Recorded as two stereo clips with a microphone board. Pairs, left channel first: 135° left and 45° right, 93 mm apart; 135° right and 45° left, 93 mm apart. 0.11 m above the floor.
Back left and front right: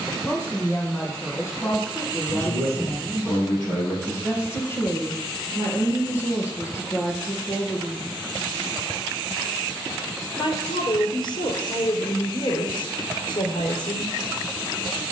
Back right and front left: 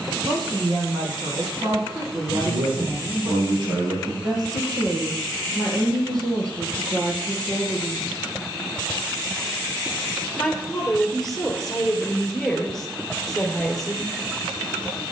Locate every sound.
0.2 s a woman speaking: 75° left, 4 m
2.3 s a man speaking: 70° left, 4 m
4.2 s a woman speaking: 80° left, 2 m
10.4 s a woman speaking: 140° left, 2.0 m